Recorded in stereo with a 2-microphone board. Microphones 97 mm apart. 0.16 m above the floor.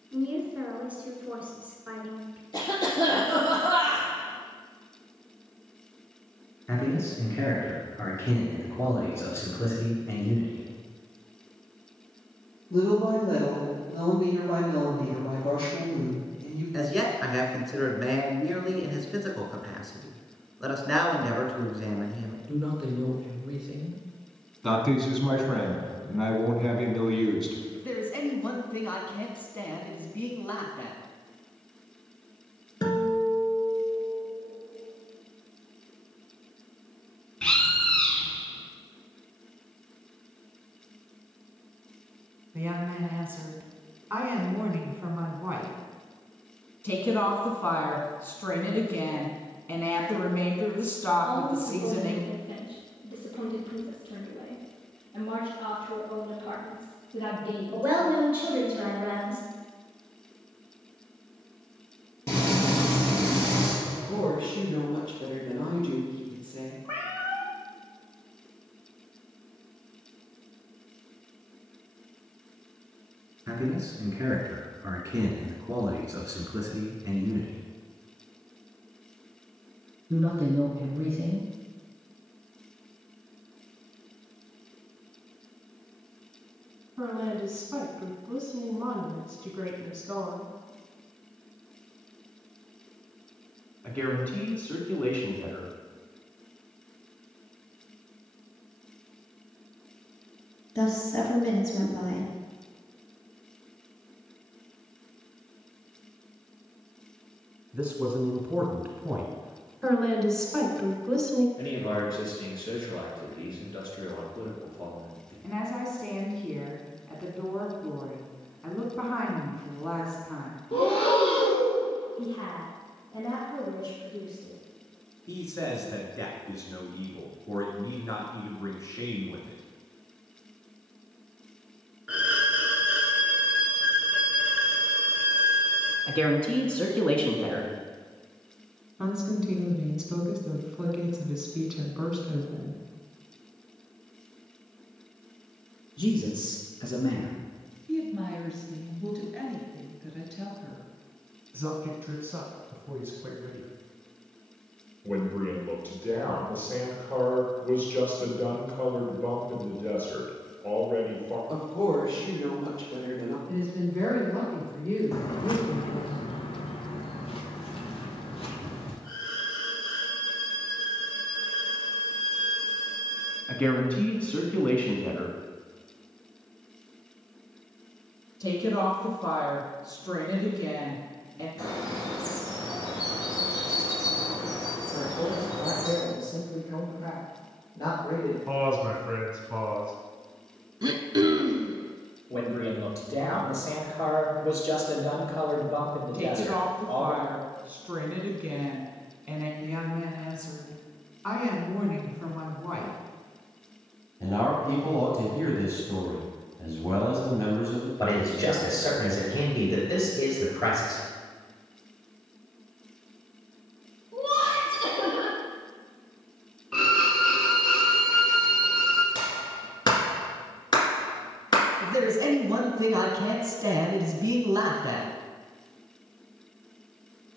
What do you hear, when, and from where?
0.1 s a woman speaking: 15° right (ahead or behind), 1.7 m
2.5 s a cough: 50° left (ahead or behind), 2.5 m
6.7 s a man speaking: 30° left (ahead or behind), 1.9 m
12.7 s a woman speaking: 50° left (ahead or behind), 3 m
16.7 s a man speaking: centre (ahead or behind), 1.4 m
22.5 s a man speaking: 10° right (ahead or behind), 2 m
24.6 s a man speaking: centre (ahead or behind), 1.2 m
27.7 s a man speaking: 20° left (ahead or behind), 1.0 m
32.8 s a guitar: 45° left (ahead or behind), 1.4 m
37.4 s a bird: 10° left (ahead or behind), 0.9 m
42.5 s a woman speaking: 20° right (ahead or behind), 1.1 m
46.8 s a woman speaking: 20° left (ahead or behind), 1.3 m
51.2 s a woman speaking: 55° left (ahead or behind), 3 m
57.7 s a woman speaking: 15° right (ahead or behind), 2 m
62.3 s frying: 25° left (ahead or behind), 1.5 m
63.8 s a woman speaking: 50° left (ahead or behind), 2.5 m
66.8 s a cat meowing: 25° left (ahead or behind), 2 m
73.5 s a man speaking: 30° right (ahead or behind), 2 m
80.1 s a man speaking: 20° right (ahead or behind), 1.8 m
87.0 s a woman speaking: 15° right (ahead or behind), 1.6 m
93.8 s a woman speaking: 15° left (ahead or behind), 1.5 m
100.8 s a woman speaking: 30° left (ahead or behind), 2 m
107.7 s a man speaking: 15° right (ahead or behind), 1.3 m
109.8 s a woman speaking: 5° left (ahead or behind), 1.5 m
111.6 s a man speaking: 45° left (ahead or behind), 2.5 m
115.4 s a woman speaking: 5° left (ahead or behind), 1.1 m
120.7 s breathing: 80° left, 1.5 m
122.2 s a woman speaking: 50° left (ahead or behind), 2.0 m
125.3 s a man speaking: 35° left (ahead or behind), 1.5 m
132.1 s a violin: 15° right (ahead or behind), 1.1 m
136.1 s a woman speaking: 10° left (ahead or behind), 1.2 m
139.0 s a woman speaking: 5° right (ahead or behind), 1.3 m
146.0 s a man speaking: 50° left (ahead or behind), 1.6 m
147.9 s a woman speaking: 5° left (ahead or behind), 1.9 m
151.5 s a man speaking: 20° right (ahead or behind), 1.4 m
155.0 s a man speaking: 20° left (ahead or behind), 2 m
161.5 s a woman speaking: 40° left (ahead or behind), 2.5 m
163.5 s a woman speaking: 25° left (ahead or behind), 2.5 m
165.1 s footsteps: 30° left (ahead or behind), 0.5 m; by 168.9 s 80° left, 2.5 m
169.0 s a violin: 45° left (ahead or behind), 3 m
173.5 s a woman speaking: 15° left (ahead or behind), 1.0 m
178.4 s a woman speaking: 40° left (ahead or behind), 1.7 m
181.6 s a bird: 45° left (ahead or behind), 1.6 m
184.9 s a man speaking: 40° left (ahead or behind), 3 m
188.5 s a man speaking: 10° right (ahead or behind), 1.6 m
190.8 s throat clearing: 45° right (ahead or behind), 0.6 m
192.3 s a man speaking: 30° left (ahead or behind), 2.5 m
196.1 s a woman speaking: 20° right (ahead or behind), 1.4 m
199.6 s a woman speaking: 15° left (ahead or behind), 1.3 m
204.2 s a man speaking: 30° left (ahead or behind), 3 m
208.0 s a man speaking: 40° left (ahead or behind), 3 m
214.1 s laughter: 60° left (ahead or behind), 3 m
216.7 s a violin: 5° left (ahead or behind), 1.5 m
219.2 s a clap: 50° left (ahead or behind), 2 m
221.8 s a man speaking: 35° right (ahead or behind), 1.3 m